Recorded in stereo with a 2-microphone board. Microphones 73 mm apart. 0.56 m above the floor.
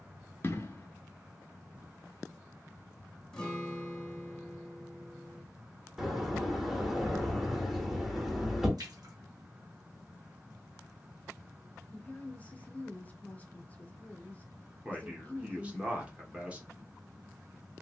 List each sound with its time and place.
0.4 s an explosion: 35° left (ahead or behind), 0.6 m
3.3 s a guitar: 10° left (ahead or behind), 0.9 m
6.0 s a door slam: 5° right (ahead or behind), 0.9 m
8.8 s a splash: 70° right (ahead or behind), 1.4 m
11.9 s a woman speaking: 25° left (ahead or behind), 0.7 m
14.8 s a man speaking: 20° right (ahead or behind), 1.3 m